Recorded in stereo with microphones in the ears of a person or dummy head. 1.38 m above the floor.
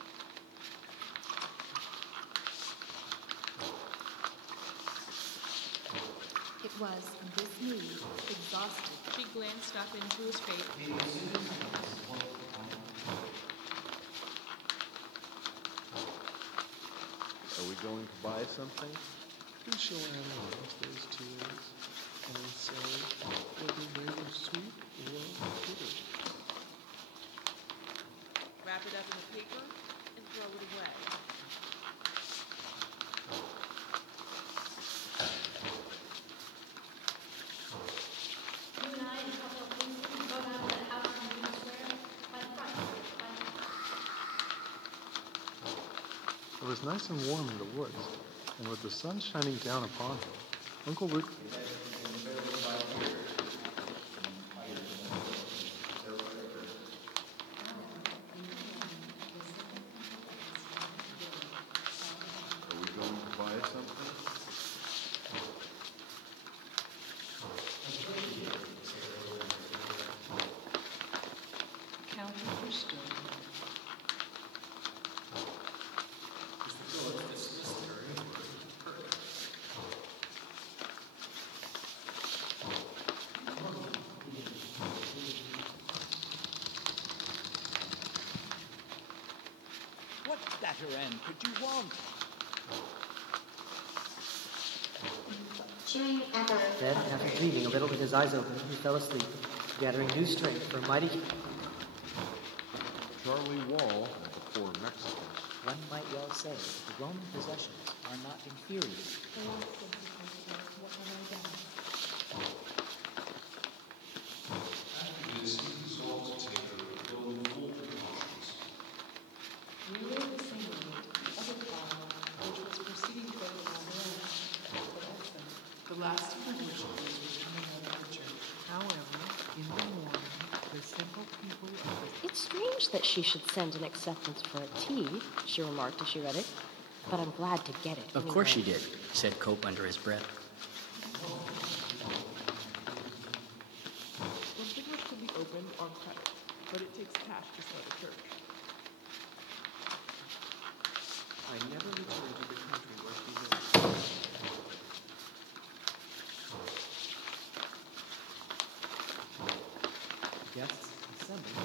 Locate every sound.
0.8 s a running tap: 50° right (ahead or behind), 1.2 m
6.6 s a woman speaking: 70° right (ahead or behind), 1.3 m
9.1 s a woman speaking: 55° left (ahead or behind), 0.9 m
10.8 s a man speaking: 15° right (ahead or behind), 9.5 m
17.5 s a man speaking: 15° left (ahead or behind), 0.7 m
19.7 s a woman speaking: 35° right (ahead or behind), 1.0 m
26.2 s a sliding door: 65° left (ahead or behind), 1.2 m
28.6 s a woman speaking: 55° left (ahead or behind), 0.8 m
35.2 s a thud: 20° left (ahead or behind), 1.8 m
38.8 s a woman speaking: 5° left (ahead or behind), 6 m
43.6 s an alarm: 75° left (ahead or behind), 9.5 m
46.6 s a man speaking: 5° left (ahead or behind), 0.6 m
51.4 s a man speaking: 10° right (ahead or behind), 7.5 m
57.5 s a woman speaking: 55° left (ahead or behind), 3 m
62.6 s a man speaking: 50° right (ahead or behind), 1.6 m
67.8 s a man speaking: 70° left (ahead or behind), 8 m
72.0 s a woman speaking: centre (ahead or behind), 2 m
76.6 s a man speaking: 65° right (ahead or behind), 3.5 m
83.3 s a man speaking: 60° left (ahead or behind), 5.5 m
85.8 s typing on a keyboard: 70° left (ahead or behind), 1.1 m
90.2 s a man speaking: 40° left (ahead or behind), 0.5 m
95.3 s chewing: 70° left (ahead or behind), 1.1 m
96.8 s a man speaking: 20° right (ahead or behind), 1.2 m
101.3 s a thud: 55° right (ahead or behind), 3.5 m
103.2 s a man speaking: 65° left (ahead or behind), 0.7 m
105.6 s a man speaking: 15° left (ahead or behind), 1.1 m
109.3 s a woman speaking: 45° left (ahead or behind), 1.4 m
114.9 s a man speaking: 65° left (ahead or behind), 8 m
119.9 s a woman speaking: 35° left (ahead or behind), 2.5 m
125.9 s a woman speaking: 85° right, 3 m
128.6 s a woman speaking: 50° right (ahead or behind), 0.6 m
132.2 s a woman speaking: 5° left (ahead or behind), 0.6 m
138.1 s a man speaking: 80° right, 0.6 m
140.9 s a man speaking: 30° left (ahead or behind), 7.5 m
144.6 s a woman speaking: 55° left (ahead or behind), 0.7 m
151.5 s a man speaking: 55° right (ahead or behind), 1.8 m
153.5 s a door slam: 10° left (ahead or behind), 0.6 m
160.4 s a man speaking: 50° right (ahead or behind), 0.8 m